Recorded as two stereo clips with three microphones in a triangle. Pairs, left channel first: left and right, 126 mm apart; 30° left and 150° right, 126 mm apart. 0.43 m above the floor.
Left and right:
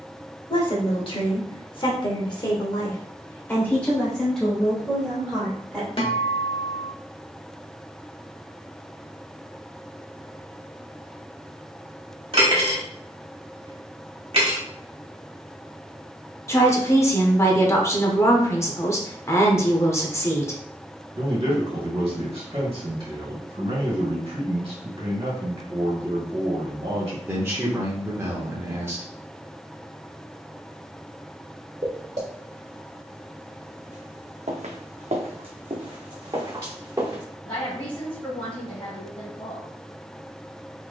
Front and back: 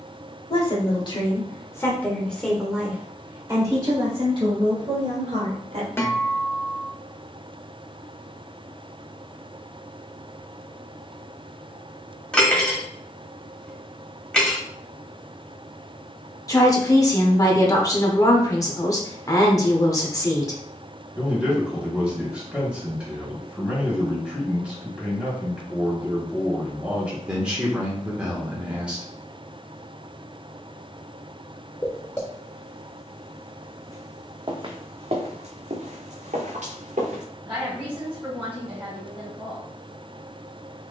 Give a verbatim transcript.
Listen, little tree, set there to save a life, and teach a lesson to a willful young heart that... Try to please him by the adoption of wrong principles, and you will succeed. The only difficulty was the expense entailed. For many of the retreatants could pay nothing toward their board and lodging. Then she rang the bell and asked, I have reasons for wanting to have you within a ball.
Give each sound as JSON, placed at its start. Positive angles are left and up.
{"t": 0.5, "sound": "a woman speaking", "azimuth_deg": 55, "distance_m": 1.4}
{"t": 6.0, "sound": "a guitar", "azimuth_deg": 95, "distance_m": 1.0}
{"t": 12.3, "sound": "cutlery clinking", "azimuth_deg": -55, "distance_m": 1.2}
{"t": 16.5, "sound": "a woman speaking", "azimuth_deg": 50, "distance_m": 0.8}
{"t": 21.1, "sound": "a man speaking", "azimuth_deg": -65, "distance_m": 1.8}
{"t": 27.3, "sound": "a man speaking", "azimuth_deg": -85, "distance_m": 0.9}
{"t": 31.8, "sound": "footsteps", "azimuth_deg": -45, "distance_m": 1.7}
{"t": 37.5, "sound": "a woman speaking", "azimuth_deg": 140, "distance_m": 2.5}